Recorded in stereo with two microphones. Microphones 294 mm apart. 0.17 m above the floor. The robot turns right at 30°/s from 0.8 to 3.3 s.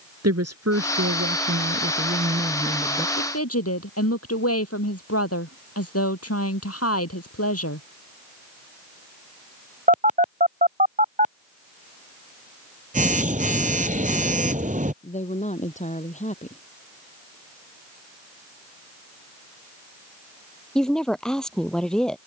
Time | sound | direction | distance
0.2 | a woman speaking | 85° right | ?
3.2 | a woman speaking | 55° left (ahead or behind) | ?
9.9 | a phone buzzing | 25° right (ahead or behind) | ?
15.0 | a woman speaking | 25° left (ahead or behind) | ?
20.8 | a woman speaking | centre (ahead or behind) | ?